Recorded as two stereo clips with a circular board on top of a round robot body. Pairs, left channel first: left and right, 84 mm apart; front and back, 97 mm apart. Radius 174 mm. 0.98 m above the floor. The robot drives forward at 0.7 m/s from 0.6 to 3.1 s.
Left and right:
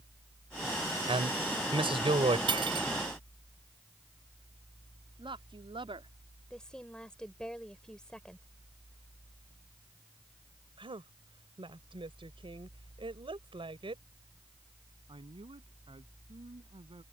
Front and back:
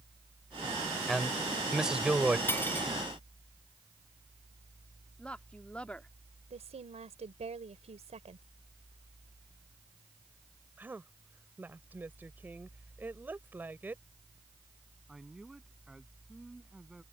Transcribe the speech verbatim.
And Missus Gilroy. Locked, you lubber. This scene lasted barely a few seconds. Huh, laughed Mister King. It looks like it. I knew it as soon as I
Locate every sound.
1.1 s a man speaking: 90° right; by 2.4 s 100° right
2.5 s cutlery clinking: 70° right
5.2 s a woman speaking: 80° right
6.5 s a woman speaking: 170° left
10.8 s a woman speaking: 110° right
15.1 s a man speaking: 95° right